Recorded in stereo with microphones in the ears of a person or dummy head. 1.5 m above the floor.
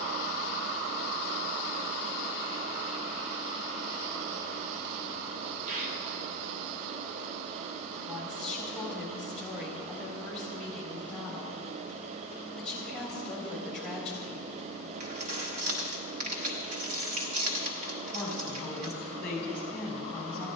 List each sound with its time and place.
5.7 s a bird: 40° right (ahead or behind), 1.0 m
8.1 s a woman speaking: 5° left (ahead or behind), 4 m
15.0 s keys jangling: 50° right (ahead or behind), 1.0 m
18.1 s a woman speaking: 15° left (ahead or behind), 4 m